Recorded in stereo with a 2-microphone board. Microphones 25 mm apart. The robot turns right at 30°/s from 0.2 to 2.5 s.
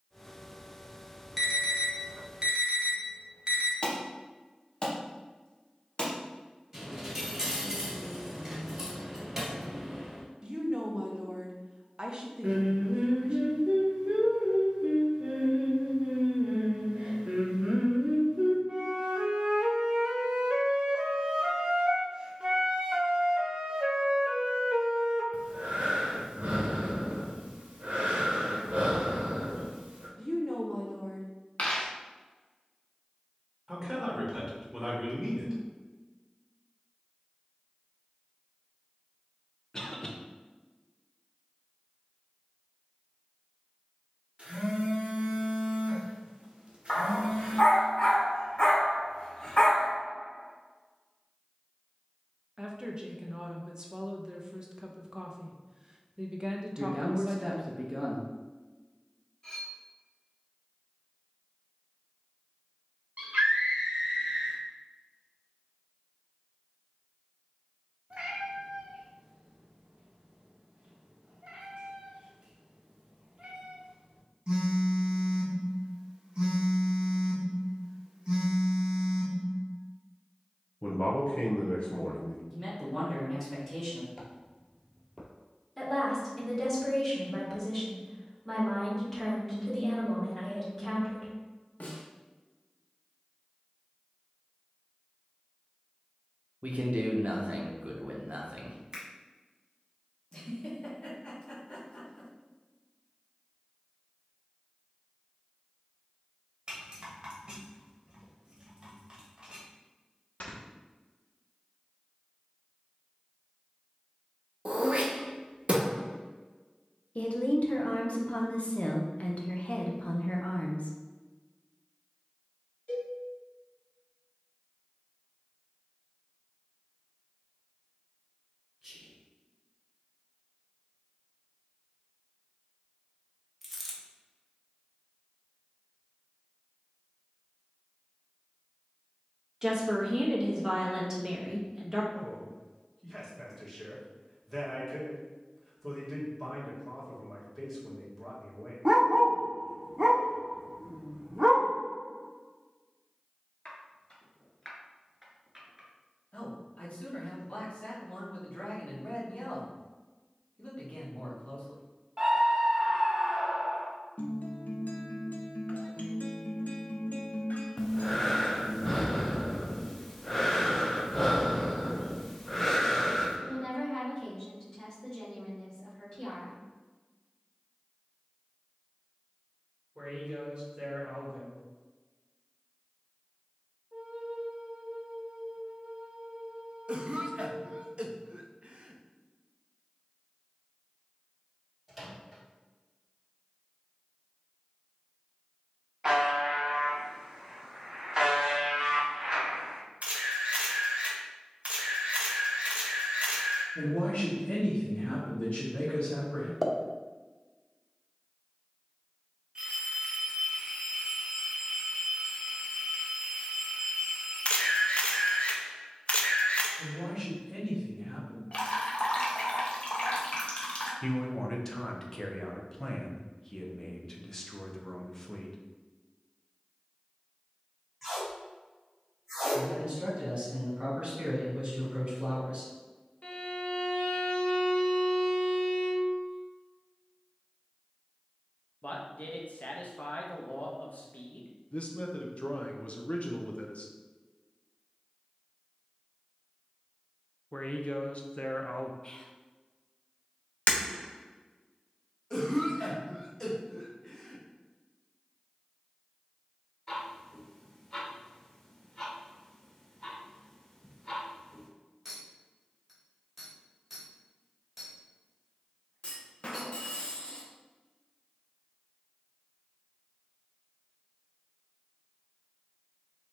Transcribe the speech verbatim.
You know, my lord, I should think How can I repent it when I really mean it? After Jake and Otto had swallowed their first cup of coffee, they began to Your talk downward steps excitedly. have begun. When Babo came the next morning, he met the wonder and expectation of... At last, in the desperation of my position, my mind turned to the animal man I had encountered. We can do nothing, Goodwin, nothing. It leaned her arms upon the sill and her head upon her arms. Jesper handed his violin to Mary, and Dar- Oh, yes, Master Sheriff. That I could. Though they did bind a cloth over my face when they brought me away. Oh, I'd sooner have the black satin one with the dragon in red and yellow. He looked again more closely. Where he goes, there I'll go. And why should anything happen that should make us apprehensive? And why should anything happen? He only wanted time to carry out a plan he had made to destroy the Roman fleet. He had instructed us in the proper spirit in which to approach Flowers. But did it satisfy the law of speed? This method of drawing was original within us. Where he goes, there I'll...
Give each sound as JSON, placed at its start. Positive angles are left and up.
{"t": 1.4, "sound": "an alarm", "side_deg": 0, "distance_m": 1.1}
{"t": 3.8, "sound": "an alarm", "side_deg": 35, "distance_m": 1.2}
{"t": 6.7, "sound": "a dropped coin", "side_deg": -15, "distance_m": 2.0}
{"t": 10.4, "sound": "a woman speaking", "side_deg": -35, "distance_m": 0.8}
{"t": 12.4, "sound": "singing", "side_deg": -55, "distance_m": 1.2}
{"t": 18.7, "sound": "a flute", "side_deg": -35, "distance_m": 0.7}
{"t": 25.3, "sound": "breathing", "side_deg": -80, "distance_m": 1.0}
{"t": 30.2, "sound": "a woman speaking", "side_deg": 20, "distance_m": 0.5}
{"t": 31.6, "sound": "a dropped coin", "side_deg": 60, "distance_m": 1.1}
{"t": 33.7, "sound": "a man speaking", "side_deg": -15, "distance_m": 1.4}
{"t": 39.7, "sound": "a cough", "side_deg": 25, "distance_m": 0.8}
{"t": 44.4, "sound": "a phone buzzing", "side_deg": -50, "distance_m": 1.3}
{"t": 46.9, "sound": "a dog barking", "side_deg": 35, "distance_m": 1.0}
{"t": 52.6, "sound": "a woman speaking", "side_deg": -30, "distance_m": 0.7}
{"t": 56.8, "sound": "a man speaking", "side_deg": -10, "distance_m": 0.8}
{"t": 59.4, "sound": "cutlery clinking", "side_deg": 30, "distance_m": 1.6}
{"t": 63.2, "sound": "a scream", "side_deg": -85, "distance_m": 1.0}
{"t": 68.1, "sound": "a cat meowing", "side_deg": -50, "distance_m": 1.0}
{"t": 74.5, "sound": "a phone buzzing", "side_deg": -40, "distance_m": 1.6}
{"t": 80.8, "sound": "a man speaking", "side_deg": 55, "distance_m": 0.7}
{"t": 82.5, "sound": "a man speaking", "side_deg": 0, "distance_m": 1.8}
{"t": 84.2, "sound": "footsteps", "side_deg": -5, "distance_m": 1.2}
{"t": 85.8, "sound": "a woman speaking", "side_deg": 10, "distance_m": 1.8}
{"t": 91.8, "sound": "a snare drum", "side_deg": 70, "distance_m": 1.0}
{"t": 96.6, "sound": "a man speaking", "side_deg": -70, "distance_m": 0.8}
{"t": 98.9, "sound": "a finger snap", "side_deg": -35, "distance_m": 1.4}
{"t": 100.3, "sound": "a giggle", "side_deg": 40, "distance_m": 1.3}
{"t": 106.7, "sound": "a rattle", "side_deg": -40, "distance_m": 1.2}
{"t": 110.4, "sound": "snoring", "side_deg": 65, "distance_m": 1.1}
{"t": 114.7, "sound": "throat clearing", "side_deg": -55, "distance_m": 0.8}
{"t": 117.2, "sound": "a woman speaking", "side_deg": 65, "distance_m": 0.7}
{"t": 122.9, "sound": "a cowbell", "side_deg": 50, "distance_m": 2.0}
{"t": 128.8, "sound": "whispering", "side_deg": -10, "distance_m": 1.8}
{"t": 133.6, "sound": "a dropped coin", "side_deg": -5, "distance_m": 0.8}
{"t": 139.6, "sound": "a woman speaking", "side_deg": -20, "distance_m": 1.3}
{"t": 142.1, "sound": "a man speaking", "side_deg": 0, "distance_m": 1.6}
{"t": 148.8, "sound": "a dog barking", "side_deg": -35, "distance_m": 0.9}
{"t": 153.7, "sound": "footsteps", "side_deg": 40, "distance_m": 1.5}
{"t": 156.3, "sound": "a man speaking", "side_deg": 60, "distance_m": 1.4}
{"t": 162.2, "sound": "a scream", "side_deg": -25, "distance_m": 1.4}
{"t": 164.2, "sound": "a guitar", "side_deg": 85, "distance_m": 0.6}
{"t": 167.8, "sound": "breathing", "side_deg": 10, "distance_m": 0.7}
{"t": 173.5, "sound": "a woman speaking", "side_deg": 20, "distance_m": 2.0}
{"t": 179.9, "sound": "a man speaking", "side_deg": -40, "distance_m": 1.8}
{"t": 183.9, "sound": "a flute", "side_deg": -45, "distance_m": 0.7}
{"t": 186.9, "sound": "a cough", "side_deg": -50, "distance_m": 0.6}
{"t": 191.9, "sound": "a microwave", "side_deg": 0, "distance_m": 1.6}
{"t": 196.0, "sound": "a buzzer", "side_deg": -30, "distance_m": 1.1}
{"t": 200.0, "sound": "a camera shutter", "side_deg": -60, "distance_m": 1.0}
{"t": 203.8, "sound": "a man speaking", "side_deg": 60, "distance_m": 1.5}
{"t": 206.6, "sound": "a pop", "side_deg": -5, "distance_m": 0.6}
{"t": 209.6, "sound": "a phone ringing", "side_deg": -35, "distance_m": 0.9}
{"t": 214.4, "sound": "a camera shutter", "side_deg": 50, "distance_m": 0.5}
{"t": 216.8, "sound": "a man speaking", "side_deg": -15, "distance_m": 1.6}
{"t": 218.5, "sound": "dripping", "side_deg": 50, "distance_m": 0.9}
{"t": 221.0, "sound": "a man speaking", "side_deg": 20, "distance_m": 0.8}
{"t": 228.0, "sound": "tape being pulled", "side_deg": -5, "distance_m": 1.7}
{"t": 229.5, "sound": "a man speaking", "side_deg": -50, "distance_m": 1.9}
{"t": 233.2, "sound": "a violin", "side_deg": 50, "distance_m": 0.8}
{"t": 238.8, "sound": "a man speaking", "side_deg": 80, "distance_m": 0.9}
{"t": 241.7, "sound": "a man speaking", "side_deg": 60, "distance_m": 0.6}
{"t": 247.5, "sound": "a man speaking", "side_deg": 55, "distance_m": 0.5}
{"t": 249.0, "sound": "whispering", "side_deg": 35, "distance_m": 0.7}
{"t": 250.7, "sound": "breaking glass", "side_deg": 70, "distance_m": 1.3}
{"t": 252.3, "sound": "a cough", "side_deg": 25, "distance_m": 1.6}
{"t": 256.9, "sound": "ticking", "side_deg": 20, "distance_m": 0.9}
{"t": 262.1, "sound": "a clink", "side_deg": -10, "distance_m": 1.8}
{"t": 266.0, "sound": "a clunk", "side_deg": 45, "distance_m": 0.9}